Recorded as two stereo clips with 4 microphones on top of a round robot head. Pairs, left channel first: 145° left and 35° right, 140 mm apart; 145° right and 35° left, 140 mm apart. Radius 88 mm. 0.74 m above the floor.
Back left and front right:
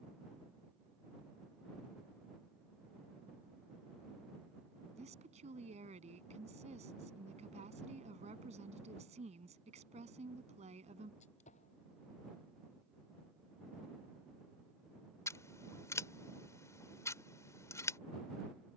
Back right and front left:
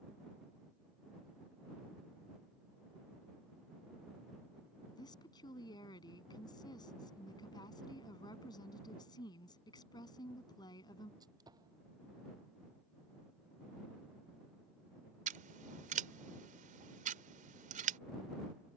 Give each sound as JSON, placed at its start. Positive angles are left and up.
{"t": 5.0, "sound": "a woman speaking", "azimuth_deg": -80}
{"t": 11.2, "sound": "a gunshot", "azimuth_deg": 100}
{"t": 15.3, "sound": "scissors", "azimuth_deg": 70}